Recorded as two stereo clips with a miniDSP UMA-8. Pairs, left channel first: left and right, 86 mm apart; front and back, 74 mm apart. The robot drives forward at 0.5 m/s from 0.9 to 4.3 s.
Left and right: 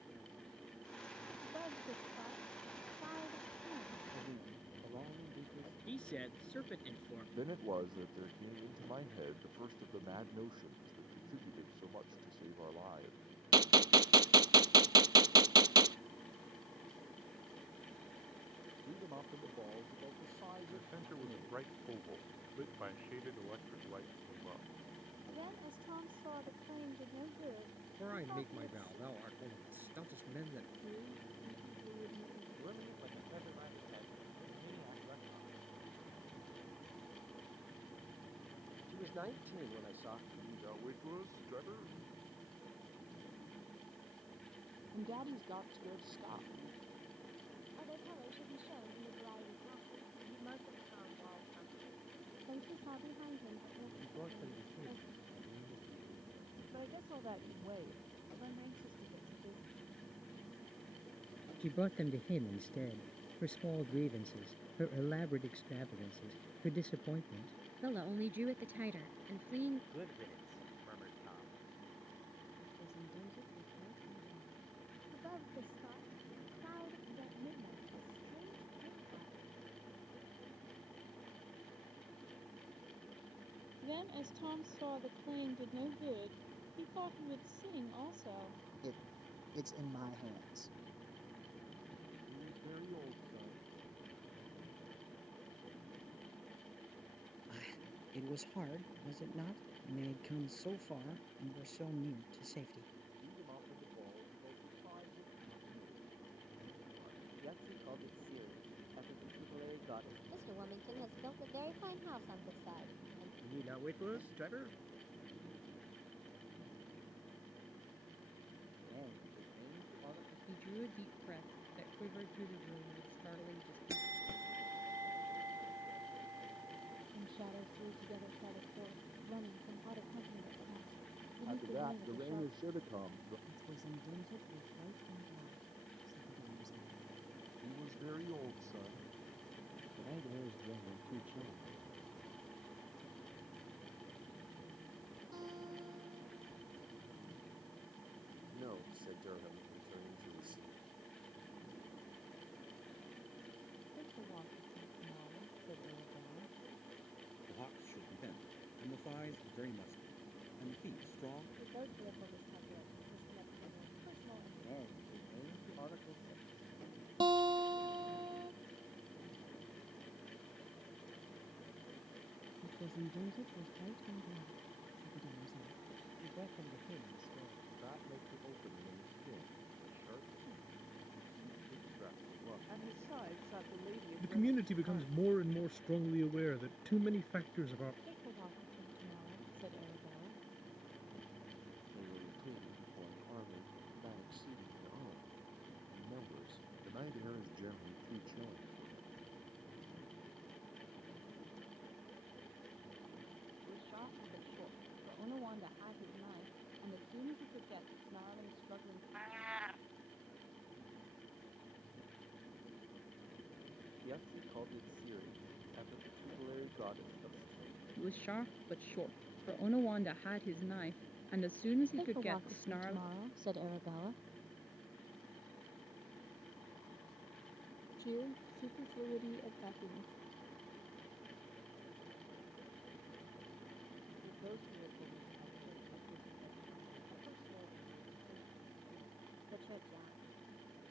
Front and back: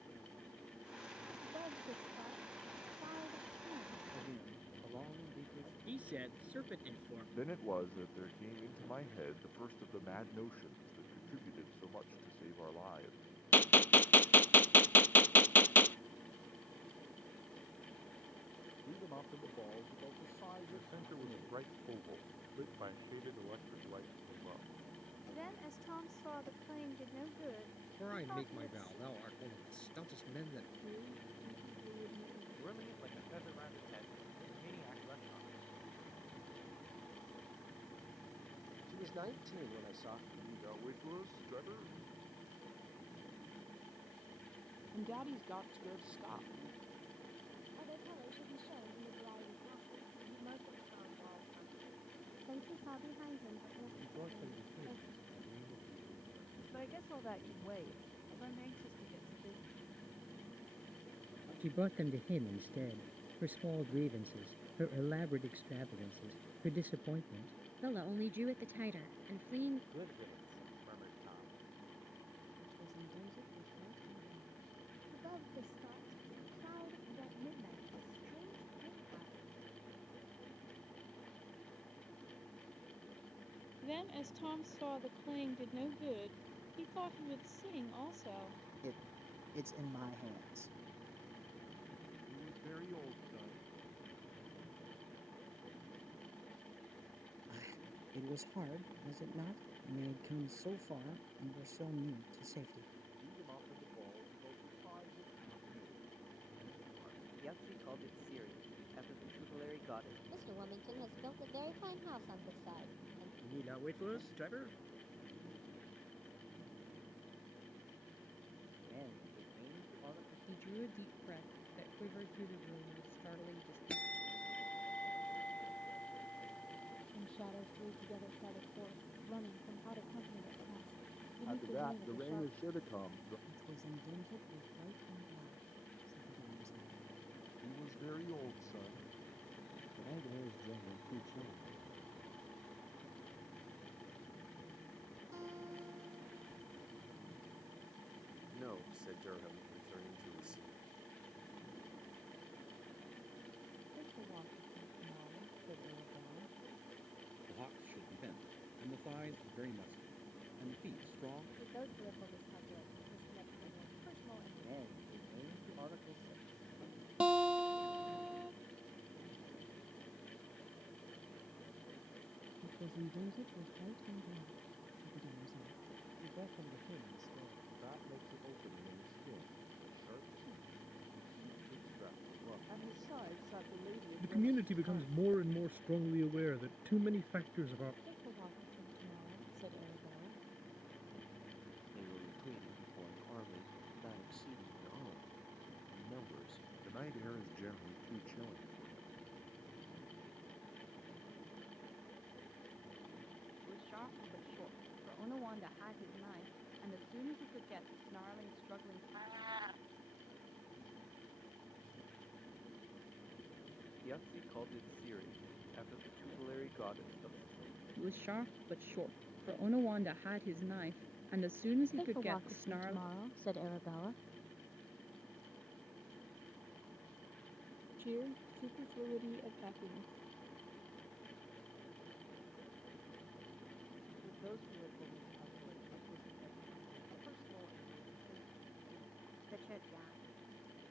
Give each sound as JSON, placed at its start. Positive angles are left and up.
{"t": 1.4, "sound": "a woman speaking", "azimuth_deg": -160}
{"t": 4.1, "sound": "a man speaking", "azimuth_deg": -100}
{"t": 5.9, "sound": "a man speaking", "azimuth_deg": 145}
{"t": 7.3, "sound": "a man speaking", "azimuth_deg": -70}
{"t": 13.5, "sound": "a gunshot", "azimuth_deg": -60}
{"t": 18.9, "sound": "a man speaking", "azimuth_deg": -45}
{"t": 20.7, "sound": "a man speaking", "azimuth_deg": -165}
{"t": 25.3, "sound": "a woman speaking", "azimuth_deg": -85}
{"t": 28.0, "sound": "a man speaking", "azimuth_deg": -60}
{"t": 30.8, "sound": "a woman speaking", "azimuth_deg": -145}
{"t": 32.6, "sound": "a man speaking", "azimuth_deg": -75}
{"t": 38.9, "sound": "a man speaking", "azimuth_deg": -160}
{"t": 40.3, "sound": "a man speaking", "azimuth_deg": -140}
{"t": 44.9, "sound": "a woman speaking", "azimuth_deg": -105}
{"t": 47.8, "sound": "a woman speaking", "azimuth_deg": -165}
{"t": 50.2, "sound": "a woman speaking", "azimuth_deg": -175}
{"t": 52.5, "sound": "a woman speaking", "azimuth_deg": -115}
{"t": 54.0, "sound": "a man speaking", "azimuth_deg": 175}
{"t": 55.3, "sound": "a man speaking", "azimuth_deg": -115}
{"t": 56.7, "sound": "a woman speaking", "azimuth_deg": -75}
{"t": 61.6, "sound": "a man speaking", "azimuth_deg": 150}
{"t": 67.8, "sound": "a woman speaking", "azimuth_deg": -140}
{"t": 69.9, "sound": "a man speaking", "azimuth_deg": -175}
{"t": 72.6, "sound": "a woman speaking", "azimuth_deg": 145}
{"t": 75.1, "sound": "a woman speaking", "azimuth_deg": -160}
{"t": 77.1, "sound": "a woman speaking", "azimuth_deg": -105}
{"t": 83.8, "sound": "a woman speaking", "azimuth_deg": -90}
{"t": 88.8, "sound": "a man speaking", "azimuth_deg": -125}
{"t": 92.3, "sound": "a man speaking", "azimuth_deg": -85}
{"t": 97.5, "sound": "a man speaking", "azimuth_deg": 175}
{"t": 103.2, "sound": "a man speaking", "azimuth_deg": -95}
{"t": 107.4, "sound": "a man speaking", "azimuth_deg": -105}
{"t": 110.3, "sound": "a woman speaking", "azimuth_deg": -145}
{"t": 113.4, "sound": "a man speaking", "azimuth_deg": -80}
{"t": 118.9, "sound": "a man speaking", "azimuth_deg": -125}
{"t": 120.5, "sound": "a woman speaking", "azimuth_deg": 35}
{"t": 123.9, "sound": "a bell", "azimuth_deg": -65}
{"t": 127.1, "sound": "a woman speaking", "azimuth_deg": -75}
{"t": 131.5, "sound": "a man speaking", "azimuth_deg": -70}
{"t": 133.5, "sound": "a woman speaking", "azimuth_deg": -130}
{"t": 137.6, "sound": "a man speaking", "azimuth_deg": -40}
{"t": 140.0, "sound": "a man speaking", "azimuth_deg": -20}
{"t": 145.3, "sound": "a guitar", "azimuth_deg": -130}
{"t": 148.5, "sound": "a man speaking", "azimuth_deg": -105}
{"t": 154.0, "sound": "a woman speaking", "azimuth_deg": 140}
{"t": 157.5, "sound": "a man speaking", "azimuth_deg": 125}
{"t": 161.6, "sound": "a woman speaking", "azimuth_deg": -70}
{"t": 164.6, "sound": "a man speaking", "azimuth_deg": 135}
{"t": 167.2, "sound": "a guitar", "azimuth_deg": -105}
{"t": 172.6, "sound": "a woman speaking", "azimuth_deg": 175}
{"t": 176.2, "sound": "a man speaking", "azimuth_deg": -165}
{"t": 177.7, "sound": "a man speaking", "azimuth_deg": -150}
{"t": 182.7, "sound": "a woman speaking", "azimuth_deg": -150}
{"t": 184.2, "sound": "a man speaking", "azimuth_deg": 165}
{"t": 188.0, "sound": "a woman speaking", "azimuth_deg": -160}
{"t": 191.9, "sound": "a man speaking", "azimuth_deg": -80}
{"t": 196.8, "sound": "a man speaking", "azimuth_deg": -75}
{"t": 203.6, "sound": "a woman speaking", "azimuth_deg": -100}
{"t": 209.1, "sound": "a cat meowing", "azimuth_deg": -170}
{"t": 214.0, "sound": "a man speaking", "azimuth_deg": -70}
{"t": 218.0, "sound": "a woman speaking", "azimuth_deg": 145}
{"t": 222.0, "sound": "a woman speaking", "azimuth_deg": -70}
{"t": 228.0, "sound": "a woman speaking", "azimuth_deg": 125}
{"t": 234.2, "sound": "a woman speaking", "azimuth_deg": -100}
{"t": 239.5, "sound": "a woman speaking", "azimuth_deg": -110}